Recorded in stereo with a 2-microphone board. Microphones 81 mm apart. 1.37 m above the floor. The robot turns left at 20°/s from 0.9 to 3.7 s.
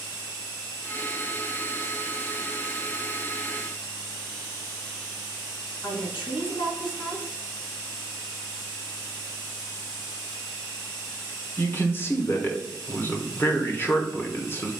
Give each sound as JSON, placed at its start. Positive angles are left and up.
{"t": 5.8, "sound": "a woman speaking", "side_deg": 75, "distance_m": 1.6}
{"t": 11.6, "sound": "a man speaking", "side_deg": 25, "distance_m": 0.9}